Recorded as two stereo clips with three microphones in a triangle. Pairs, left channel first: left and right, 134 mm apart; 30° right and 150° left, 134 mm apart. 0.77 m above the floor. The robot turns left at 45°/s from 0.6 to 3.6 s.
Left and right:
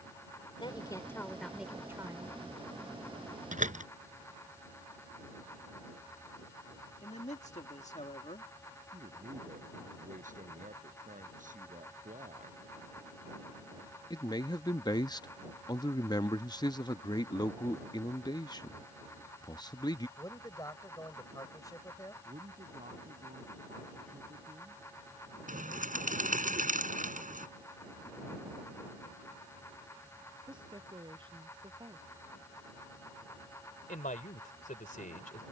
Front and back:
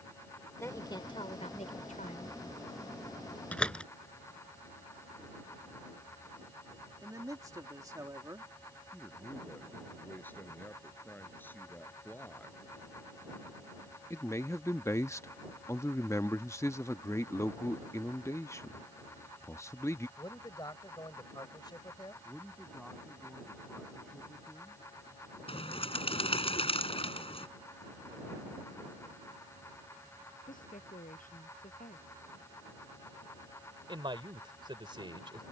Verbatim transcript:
That you can't tell without making a trial. In the midst of this, however, Peter knew that he would waste any effort trying to see that flag. It may have been based on the remembrances of a great local inundation. Possibly the... Wouldn't the doctor go into partnership with him? Wouldn't the doctor go into partnership with him? This declaration sufficed. In my youth, said the sage,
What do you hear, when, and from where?
0.6 s a woman speaking: 40° left; by 2.4 s 40° right
3.5 s a door slam: 110° right; by 3.9 s 115° right
7.0 s a man speaking: 90° left
8.9 s a man speaking: 105° right
14.1 s a man speaking: 35° left
20.2 s a man speaking: 25° left
22.2 s a man speaking: 115° right
25.5 s a bird: 75° right
30.5 s a woman speaking: 35° right
33.9 s a man speaking: 95° left